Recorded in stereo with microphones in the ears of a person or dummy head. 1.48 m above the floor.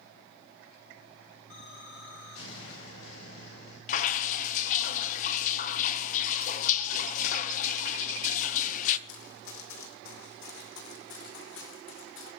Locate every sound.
1.5 s an explosion: 80° left, 9 m
3.9 s dripping: 50° left (ahead or behind), 0.9 m
9.1 s running footsteps: 70° left (ahead or behind), 4.5 m; by 12.3 s 80° left, 8.5 m